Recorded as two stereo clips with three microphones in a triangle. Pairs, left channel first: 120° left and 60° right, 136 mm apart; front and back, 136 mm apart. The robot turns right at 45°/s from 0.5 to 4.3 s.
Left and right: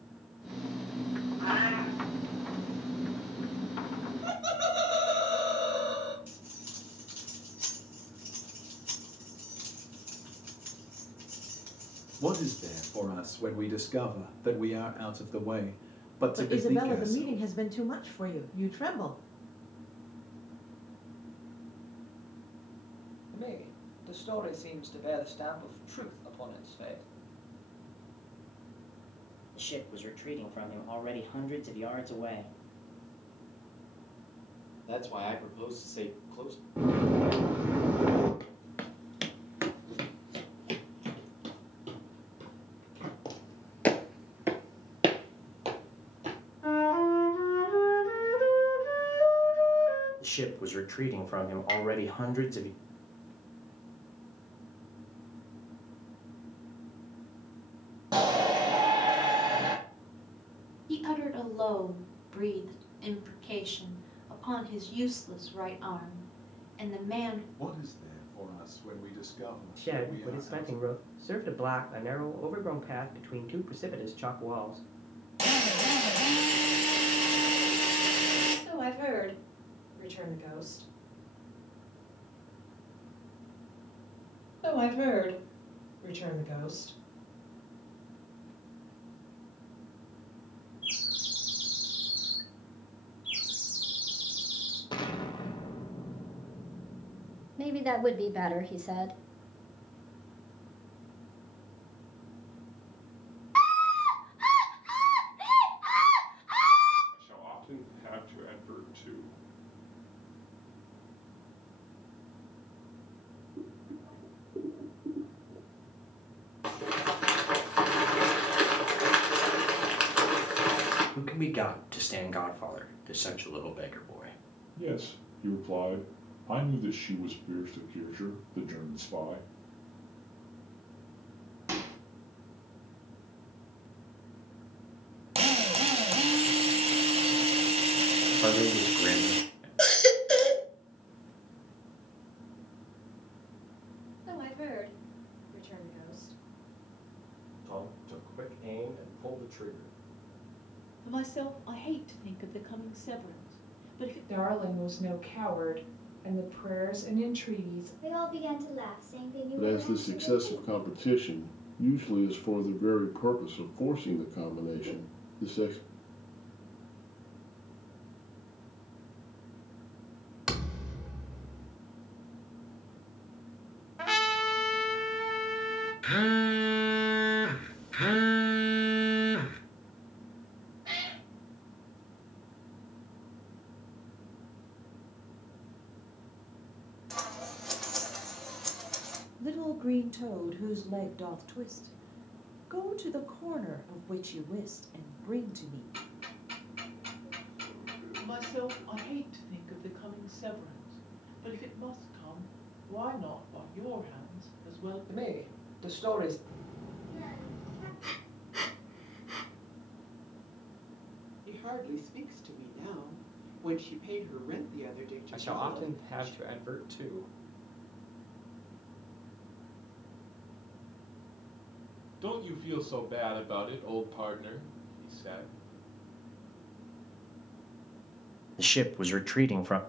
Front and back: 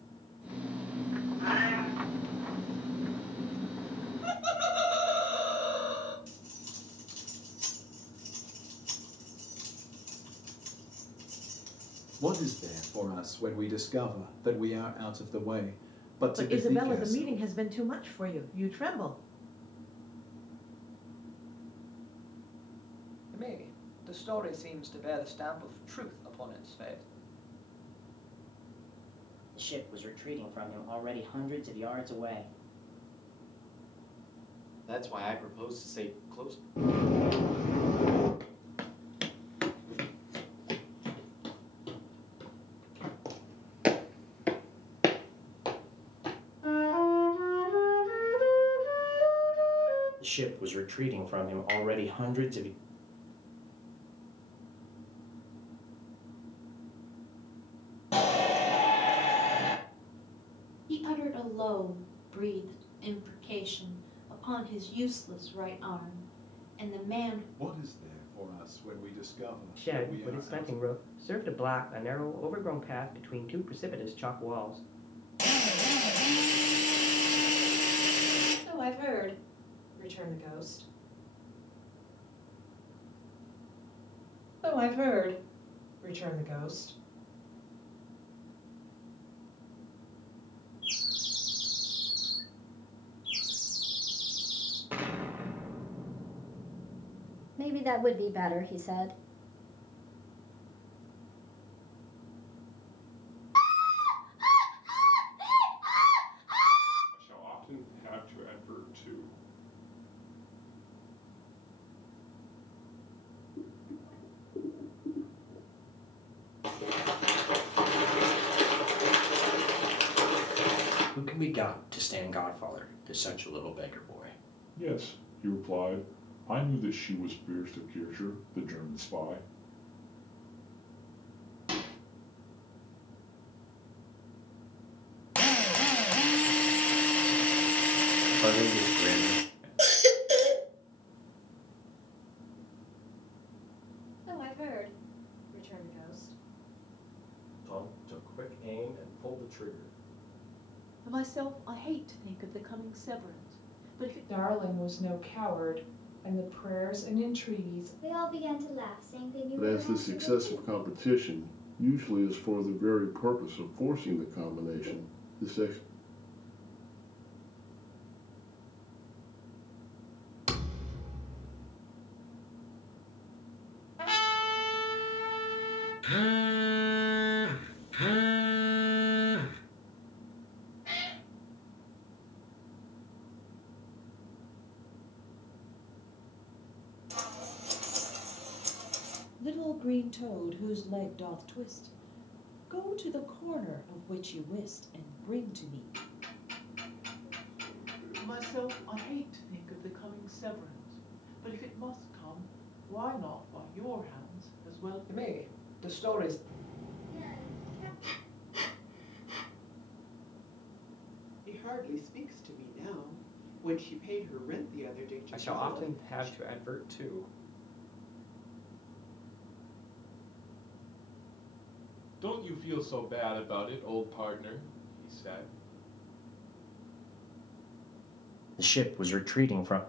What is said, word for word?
What is there for us when we discover that we are out of the way, but to But Isabella, the meeting has been too much for you. You tremble. Maybe. The story seems to bear the stamp of truth upon its face. The ship was retreating from him already hundreds of yards away. That's why I propose to stay close. The ship was retreating from him already hundreds of... He uttered a low, breathed imprecation upon his useless right arm, and the man... What is there for us when we discover... Shed, with its slanting roof, served to block a narrow, overgrown path between two precipitous chalk walls. So I've heard, returned the ghost. So I've heard, returned the ghost. Maybe that would be better, he said. I shall often have to advert to. Who can be got to stand godfather to such a little beggar boy? Yes, he replied. I knew that she was Fürst of Kircher, the German spy. Harley was grim. So I've heard, returned the ghost. Tom took quick aim and pulled the trigger. For myself, I hate to think of the coming severance, but if it... Darling was no coward, and the prayers and entreaties... They all began to laugh, saying they knew... But as this excessive competition usually is for the very purpose of forcing the combination, this ex... Little green toad whose leg doth twist, go to the corner of which you wist, and bring to me. For myself, I hate to think of the coming severance, but if it must come, why not by your hands as well? Maybe. The stories... He hardly speaks to me now. When she paid her rent the other day to I shall often have to advert to. Don't you feel so bad about it, old partner, he said. The ship was retreating from...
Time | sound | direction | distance
1.4 | a cat meowing | 120° right | 1.6 m
4.2 | laughter | 110° right | 1.2 m
6.3 | keys jangling | 15° left | 1.8 m
12.2 | a man speaking | 130° right | 1.0 m
16.4 | a woman speaking | 110° left | 0.7 m
23.3 | a man speaking | 90° left | 1.1 m
29.6 | a man speaking | 135° left | 0.9 m
34.9 | a man speaking | 85° left | 1.0 m
36.8 | snoring | 20° left | 0.9 m
38.4 | footsteps | 150° left | 0.8 m
43.2 | footsteps | 135° left | 0.8 m
46.6 | a flute | 45° left | 1.2 m
50.2 | a man speaking | straight behind | 0.9 m
51.7 | tapping | 115° left | 0.9 m
58.1 | a shout | 10° right | 0.8 m
60.9 | a woman speaking | 30° left | 1.6 m
67.6 | a man speaking | straight behind | 1.1 m
69.8 | a man speaking | 50° right | 0.6 m
75.4 | a drill | 20° right | 1.9 m
78.7 | a woman speaking | 30° right | 2.5 m
84.6 | a woman speaking | 120° left | 1.4 m
90.8 | a bird | 15° left | 1.1 m
94.9 | an explosion | 120° left | 0.5 m
97.6 | a woman speaking | 135° right | 0.6 m
103.5 | a scream | 40° left | 0.7 m
107.1 | a man speaking | 10° right | 2.0 m
113.6 | boiling | 5° right | 0.8 m
116.6 | a rattle | 20° left | 1.4 m
121.2 | a man speaking | 45° left | 1.0 m
124.8 | a man speaking | 70° right | 1.0 m
131.7 | a microwave | 130° right | 0.8 m
135.3 | a drill | 75° right | 0.5 m
138.4 | a man speaking | 175° right | 1.1 m
139.8 | a baby crying | 160° right | 0.6 m
144.3 | a woman speaking | 10° right | 2.5 m
147.7 | a man speaking | 40° right | 1.9 m
151.1 | a woman speaking | 120° left | 0.9 m
154.3 | a woman speaking | 50° right | 1.7 m
158.0 | a woman speaking | 35° right | 3 m
159.6 | a man speaking | 125° left | 0.7 m
164.8 | a whoosh | 25° right | 2.5 m
170.5 | a thud | 145° right | 1.1 m
174.0 | a trumpet | 25° left | 0.7 m
176.0 | a phone buzzing | 35° left | 0.6 m
180.8 | a cat meowing | 5° right | 2.5 m
187.1 | scissors | 155° right | 0.6 m
189.4 | a woman speaking | 10° left | 0.8 m
195.9 | ticking | 20° right | 2.5 m
198.2 | a woman speaking | 60° right | 1.8 m
205.1 | a man speaking | 5° right | 1.3 m
206.5 | a child speaking | 160° right | 0.9 m
208.0 | breathing | 30° left | 1.3 m
211.5 | a woman speaking | 15° right | 1.2 m
215.3 | a man speaking | 40° right | 0.6 m
222.2 | a man speaking | 35° right | 0.9 m
228.6 | a man speaking | 35° left | 0.5 m